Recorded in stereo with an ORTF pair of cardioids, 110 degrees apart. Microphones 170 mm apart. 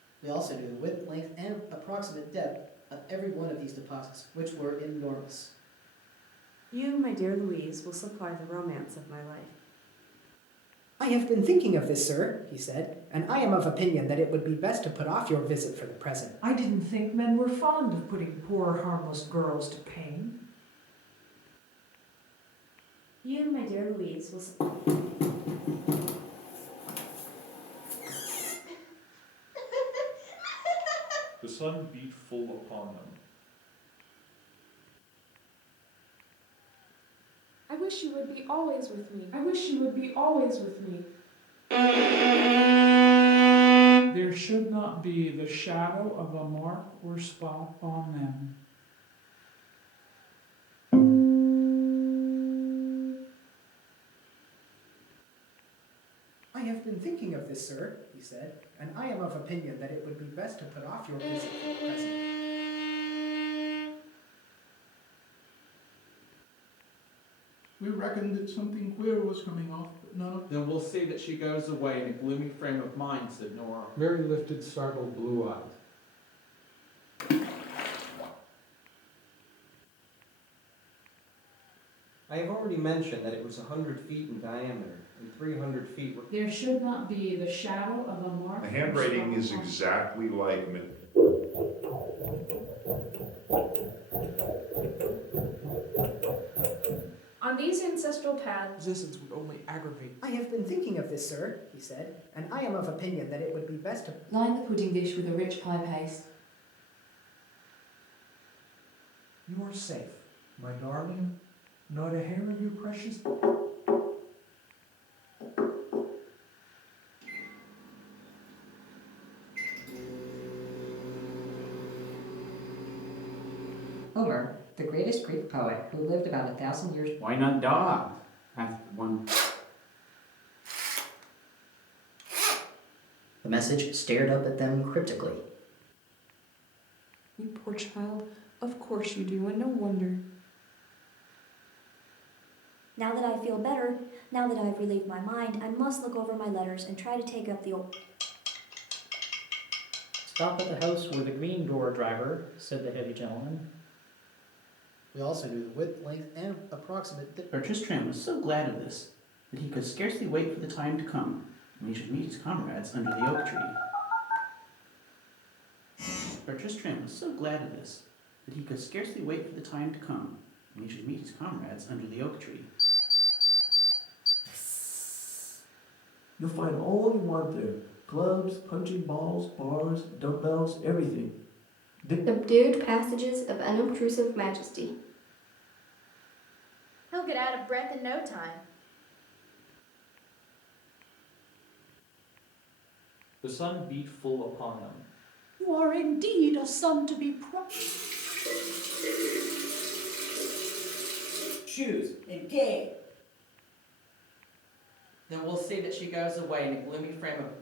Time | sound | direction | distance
0.2 | a man speaking | 60° right | 1.2 m
6.7 | a woman speaking | 20° right | 0.6 m
11.0 | a man speaking | 35° right | 0.6 m
16.4 | a woman speaking | 60° right | 1.2 m
23.2 | a woman speaking | 55° right | 0.9 m
24.6 | knocking | 35° left | 0.7 m
28.7 | laughter | 45° left | 1.0 m
31.4 | a man speaking | 55° right | 0.9 m
37.7 | a woman speaking | 25° right | 0.5 m
39.3 | a woman speaking | 60° right | 1.0 m
41.7 | a violin | 65° right | 0.6 m
44.1 | a woman speaking | 60° right | 0.9 m
50.9 | a guitar | 10° left | 0.7 m
56.5 | a man speaking | 60° right | 1.0 m
61.2 | a violin | 65° left | 0.5 m
67.8 | a man speaking | 45° left | 1.0 m
70.5 | a woman speaking | 65° left | 0.5 m
74.0 | a man speaking | 30° right | 0.6 m
77.2 | a splash | 65° left | 0.5 m
82.3 | a man speaking | 25° right | 0.6 m
86.3 | a woman speaking | 65° right | 1.4 m
88.6 | a man speaking | 60° right | 0.9 m
90.9 | scissors | 45° right | 0.5 m
97.4 | a woman speaking | 70° right | 1.1 m
98.8 | a woman speaking | 20° right | 0.6 m
100.2 | a man speaking | 20° left | 0.7 m
104.3 | a woman speaking | 60° right | 1.1 m
109.5 | a man speaking | 55° right | 0.9 m
113.2 | knocking | 70° left | 0.6 m
117.2 | a microwave | 70° right | 1.4 m
124.2 | a man speaking | 60° right | 1.1 m
127.2 | a man speaking | 10° right | 0.6 m
129.3 | keys jangling | 60° right | 0.5 m
133.4 | a man speaking | 60° right | 0.9 m
137.4 | a woman speaking | straight ahead | 0.5 m
143.0 | a woman speaking | 55° right | 0.6 m
147.9 | cutlery clinking | 45° left | 0.9 m
150.3 | a man speaking | 55° right | 0.8 m
155.1 | a man speaking | 20° right | 0.6 m
157.5 | a man speaking | 45° right | 0.8 m
163.1 | a phone buzzing | 45° left | 1.1 m
166.5 | a man speaking | 60° right | 0.5 m
172.8 | an alarm clock | 55° left | 0.8 m
174.4 | a hiss | 50° right | 0.8 m
176.4 | a man speaking | 45° left | 1.0 m
182.3 | a woman speaking | 55° right | 0.8 m
187.1 | a woman speaking | 15° right | 0.6 m
193.4 | a man speaking | 50° left | 0.7 m
195.6 | a man speaking | 65° right | 0.6 m
197.7 | a running tap | 70° right | 1.4 m
201.7 | a man speaking | 45° left | 1.0 m
205.3 | a woman speaking | 60° right | 1.2 m